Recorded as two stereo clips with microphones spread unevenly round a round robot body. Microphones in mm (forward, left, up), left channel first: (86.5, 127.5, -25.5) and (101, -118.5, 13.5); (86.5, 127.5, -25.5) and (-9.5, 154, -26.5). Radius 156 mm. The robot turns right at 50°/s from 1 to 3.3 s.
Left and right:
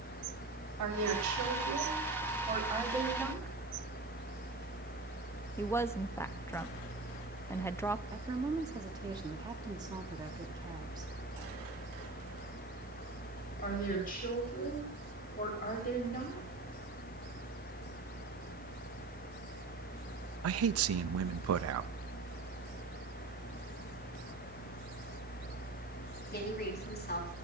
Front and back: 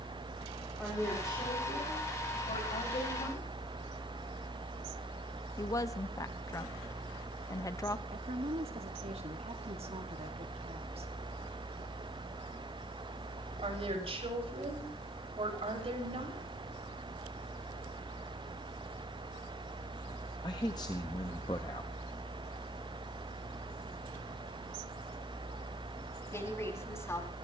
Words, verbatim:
Are your children, are, are they drunk? He was, in fact, drunk, and had dropped... After a moment's hesitation, the captain sauntered out to the cabs. Are there children, or are there not? I hate seeing women put out. Then he raised himself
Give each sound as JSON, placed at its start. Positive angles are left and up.
{"t": 0.8, "sound": "a woman speaking", "azimuth_deg": -105, "distance_m": 7.0}
{"t": 5.6, "sound": "a woman speaking", "azimuth_deg": 25, "distance_m": 1.1}
{"t": 8.1, "sound": "a woman speaking", "azimuth_deg": -165, "distance_m": 1.7}
{"t": 13.6, "sound": "a woman speaking", "azimuth_deg": 155, "distance_m": 6.0}
{"t": 20.4, "sound": "a man speaking", "azimuth_deg": -80, "distance_m": 1.2}
{"t": 26.3, "sound": "a woman speaking", "azimuth_deg": 45, "distance_m": 6.5}